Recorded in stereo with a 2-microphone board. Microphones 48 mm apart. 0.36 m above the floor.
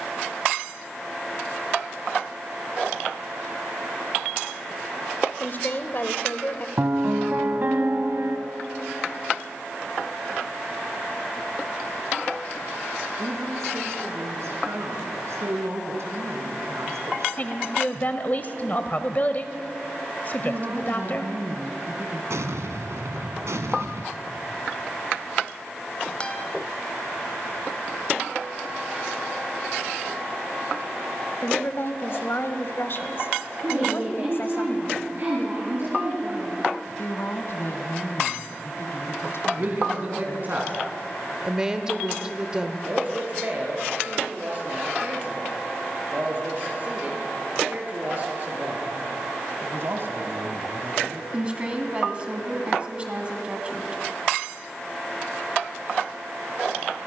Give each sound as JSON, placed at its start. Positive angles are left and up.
{"t": 5.4, "sound": "a woman speaking", "side_deg": 40, "distance_m": 1.5}
{"t": 6.8, "sound": "a piano", "side_deg": -45, "distance_m": 1.7}
{"t": 13.2, "sound": "a woman speaking", "side_deg": -70, "distance_m": 5.0}
{"t": 17.4, "sound": "a woman speaking", "side_deg": 40, "distance_m": 1.3}
{"t": 20.4, "sound": "a woman speaking", "side_deg": -50, "distance_m": 3.0}
{"t": 22.3, "sound": "an explosion", "side_deg": -80, "distance_m": 1.4}
{"t": 26.2, "sound": "a guitar", "side_deg": 25, "distance_m": 2.5}
{"t": 31.4, "sound": "a woman speaking", "side_deg": 50, "distance_m": 1.7}
{"t": 33.6, "sound": "a woman speaking", "side_deg": -50, "distance_m": 6.0}
{"t": 37.0, "sound": "a woman speaking", "side_deg": 60, "distance_m": 2.5}
{"t": 39.6, "sound": "a man speaking", "side_deg": -40, "distance_m": 4.5}
{"t": 41.4, "sound": "a woman speaking", "side_deg": -15, "distance_m": 1.3}
{"t": 42.9, "sound": "a man speaking", "side_deg": -40, "distance_m": 6.0}
{"t": 49.6, "sound": "a man speaking", "side_deg": -50, "distance_m": 2.5}
{"t": 51.3, "sound": "a woman speaking", "side_deg": -25, "distance_m": 3.0}